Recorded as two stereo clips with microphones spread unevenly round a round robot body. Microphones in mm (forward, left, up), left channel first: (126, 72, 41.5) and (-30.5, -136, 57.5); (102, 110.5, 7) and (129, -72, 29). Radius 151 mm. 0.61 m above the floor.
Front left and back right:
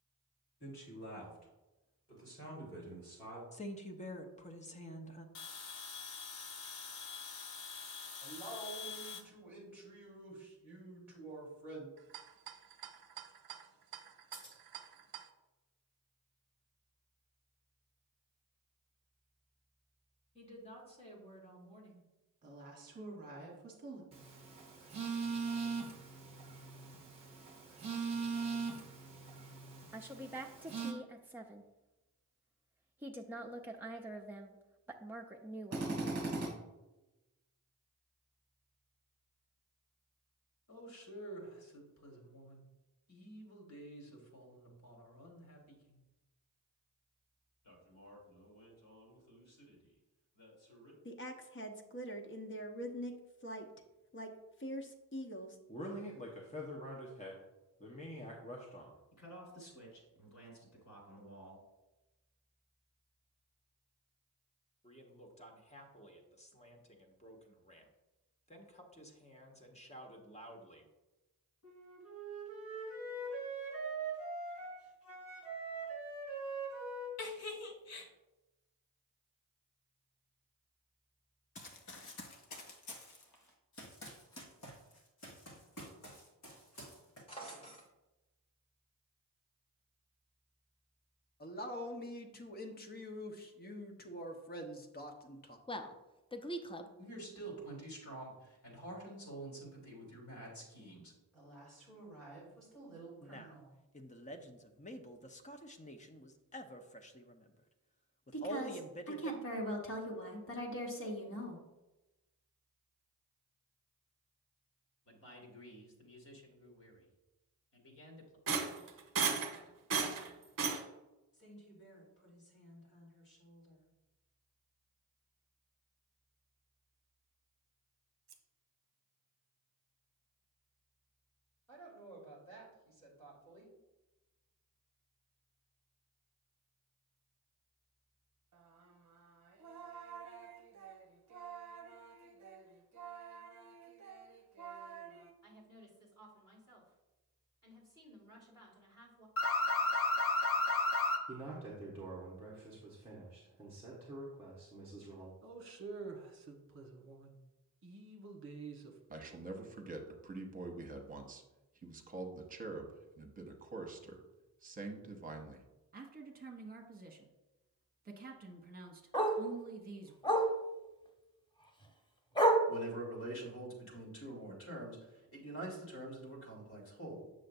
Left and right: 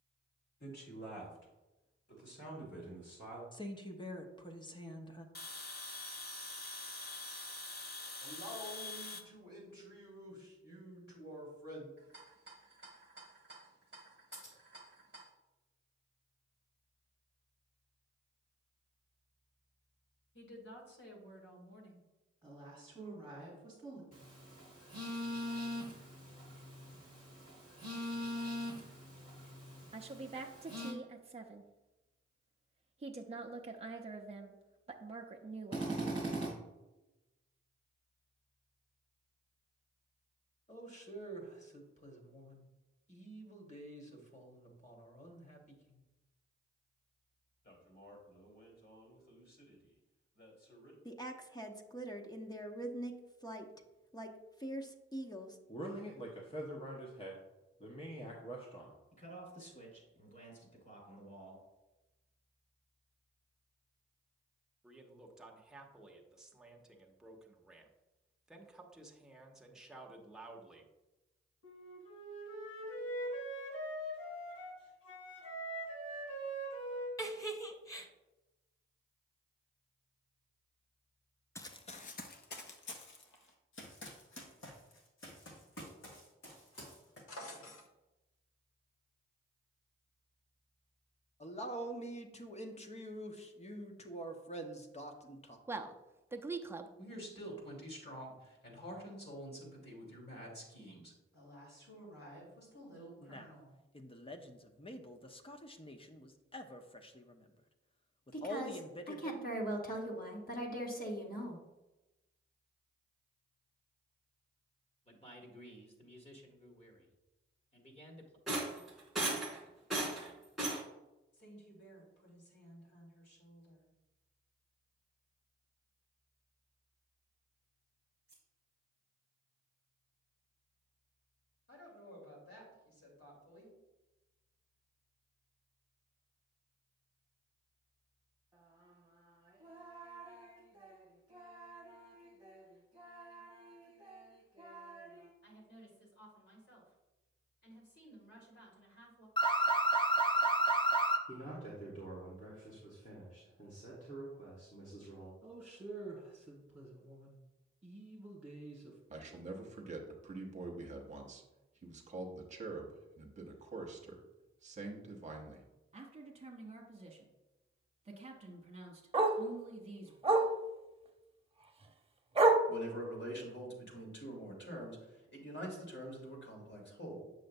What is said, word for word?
Then she laughed, but the sound of it in the silence... Saint Hubert put his hand on... Allow me to introduce you to our friend. He did not say a word all morning. The last to arrive was the... I shall be back to tea at seven. He did not look at either of them, but Margaret knew it. Oh, sir, said the pleasant woman. Evil days have fallen upon our unhappy king. Doctor Martineau went on with lucidity. That Sir... The axe heads glittered in their rhythmic flight, like fierce eagles. Whirling it like a feather round his head, the maniac rushed on. He cut off the switch and glanced at the clock on the wall. Brian looked unhappily at the slanting and broken ramp, then cupped his hands and shouted loudly. Allow me to introduce you to our friends Dot and Tot. Well, the Glee Club. We are still twenty strong, and heart and soul in sympathy with your mad schemes. The last to arrive was the little colonel. Now, in the legends of Mabel, the Scottish nation was ever freshly remembered. With because all the embittered... I can't very well tell you why, but I dare say you know. But by degrees, the musician grew weary, and began to play. Saint Hubert put his hand on her shoulder. I don't know about that, he said thoughtfully. I have noticed this often myself, and have seen them rush about in a half-walk. He knocked at their door when breakfast was finished, and sent to request Missus Roll. Oh, sure, said the pleasant woman. Evil days of... I shall never forget a pretty boy we had once. He was called the Cherub, and had been a chorister, sang divinely. After determining our position, the captain pronounced only these words. Whenever a relation holds between two or more terms, it unites the terms into a complex whole.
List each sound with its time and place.
0.6 s a man speaking: 90° left, 2.5 m; by 3.4 s 140° left, 5 m
3.5 s a woman speaking: 80° left, 0.8 m
5.3 s a bell: 60° left, 0.9 m
8.2 s a man speaking: 150° left, 3 m
12.0 s a rattle: 140° right, 0.6 m
14.3 s scissors: 100° left, 3.5 m
20.4 s a woman speaking: 120° left, 1.4 m
22.4 s a woman speaking: straight behind, 1.8 m
24.1 s a phone buzzing: 160° left, 1.1 m
29.9 s a woman speaking: 45° right, 0.6 m
35.7 s a drill: 170° left, 2.0 m
40.7 s a man speaking: 55° left, 1.9 m
47.6 s a man speaking: 75° left, 3 m
51.0 s a woman speaking: 45° left, 0.9 m
55.7 s a man speaking: 90° left, 1.0 m
59.1 s a man speaking: 60° left, 4 m
64.8 s a man speaking: 15° left, 1.1 m
71.6 s a flute: 100° left, 3 m
77.2 s a giggle: 25° left, 1.0 m
81.5 s running footsteps: 25° left, 0.6 m; by 87.2 s 95° left, 4 m
87.3 s a drawer: 125° left, 0.8 m
91.4 s a man speaking: 80° left, 0.8 m
95.7 s a woman speaking: straight ahead, 0.6 m
97.0 s a woman speaking: 75° left, 3 m
101.3 s a woman speaking: 140° left, 2.5 m
103.2 s a man speaking: 85° left, 0.6 m
108.3 s a woman speaking: 80° left, 1.9 m
115.0 s a man speaking: 55° left, 1.8 m
118.5 s a rattle: 165° right, 0.7 m
121.3 s a woman speaking: 100° left, 3 m
128.3 s scissors: 165° right, 1.0 m
131.7 s a woman speaking: 135° left, 2.5 m
138.5 s singing: 150° right, 0.6 m
145.4 s a woman speaking: 130° left, 3 m
149.4 s an alarm: 40° left, 0.9 m
151.3 s a man speaking: 150° left, 1.2 m
155.4 s a man speaking: 170° right, 1.3 m
159.1 s a man speaking: 95° right, 1.0 m
165.9 s a man speaking: 115° right, 1.2 m
169.1 s a dog barking: 20° right, 0.9 m
172.7 s a man speaking: 90° left, 2.5 m